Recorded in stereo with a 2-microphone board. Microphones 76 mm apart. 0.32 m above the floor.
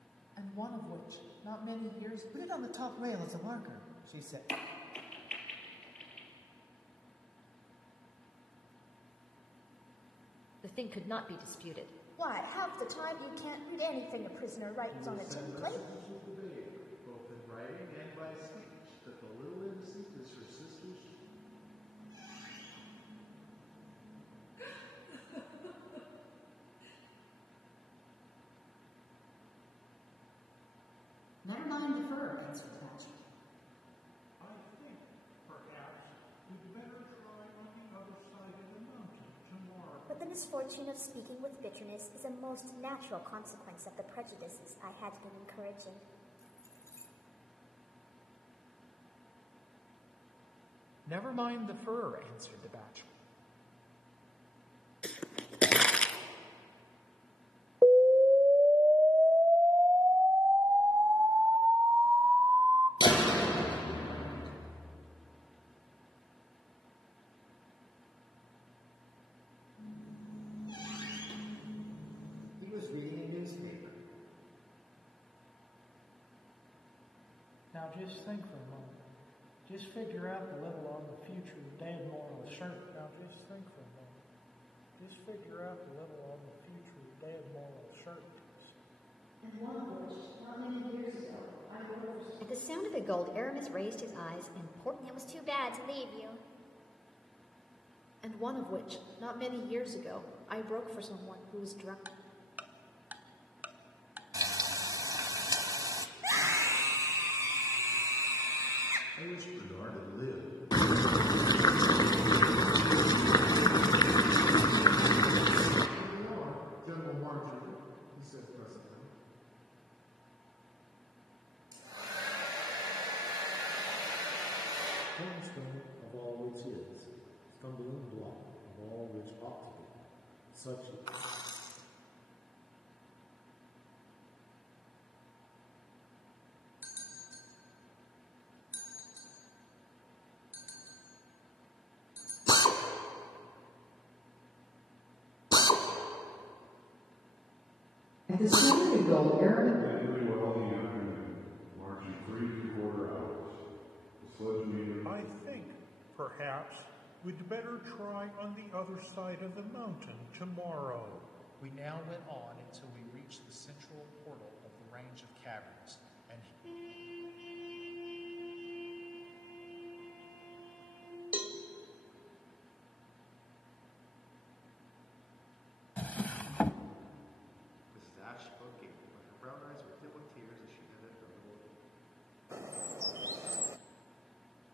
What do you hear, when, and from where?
0.4 s a woman speaking: 50° left (ahead or behind), 2 m
2.3 s a man speaking: 50° right (ahead or behind), 1.6 m
4.5 s a crack: 10° left (ahead or behind), 4 m
10.6 s a woman speaking: 20° left (ahead or behind), 0.9 m
12.2 s a woman speaking: 40° left (ahead or behind), 1.6 m
14.9 s a man speaking: 10° right (ahead or behind), 3.5 m
21.2 s a squeak: 60° right (ahead or behind), 6.5 m
24.6 s a giggle: 30° left (ahead or behind), 5 m
31.4 s a woman speaking: 60° left (ahead or behind), 3.5 m
34.4 s a man speaking: 40° left (ahead or behind), 3.5 m
40.1 s a woman speaking: 30° right (ahead or behind), 1.2 m
46.4 s keys jangling: 40° left (ahead or behind), 1.8 m
51.1 s a woman speaking: 25° right (ahead or behind), 0.9 m
55.0 s a pop: 15° left (ahead or behind), 0.7 m
57.8 s an explosion: 25° right (ahead or behind), 0.6 m
63.0 s a door slam: 80° left, 4 m
69.8 s a squeak: 65° left (ahead or behind), 3.5 m
72.6 s a man speaking: 60° right (ahead or behind), 4 m
77.7 s a man speaking: 15° left (ahead or behind), 2.5 m
82.9 s a man speaking: 35° left (ahead or behind), 1.7 m
89.4 s a woman speaking: 75° right (ahead or behind), 9 m
92.4 s a woman speaking: 15° left (ahead or behind), 1.5 m
95.0 s a woman speaking: centre (ahead or behind), 1.3 m
98.2 s a woman speaking: 5° left (ahead or behind), 1.5 m
102.0 s ticking: 20° right (ahead or behind), 0.8 m
104.3 s frying: 50° right (ahead or behind), 1.0 m
106.2 s a scream: 40° right (ahead or behind), 2.5 m
109.2 s a man speaking: 40° left (ahead or behind), 5 m
110.7 s boiling: 65° left (ahead or behind), 1.1 m
116.0 s a man speaking: 55° right (ahead or behind), 4 m
121.7 s a hair dryer: 55° right (ahead or behind), 5 m
125.1 s a man speaking: 30° left (ahead or behind), 3.5 m
131.1 s a dropped coin: 65° left (ahead or behind), 1.5 m
136.8 s a bell: 25° right (ahead or behind), 3 m
142.5 s a drill: 70° left (ahead or behind), 1.2 m
148.3 s a woman speaking: 5° right (ahead or behind), 6 m
149.8 s a man speaking: 80° right, 6.5 m
155.1 s a man speaking: 35° right (ahead or behind), 1.3 m
161.6 s a man speaking: 5° right (ahead or behind), 1.9 m
166.6 s a trumpet: centre (ahead or behind), 5.5 m
171.3 s a cowbell: 25° right (ahead or behind), 1.7 m
176.0 s a drawer: 20° left (ahead or behind), 0.7 m
177.9 s a man speaking: 10° left (ahead or behind), 3 m
182.5 s a bird: 35° right (ahead or behind), 0.6 m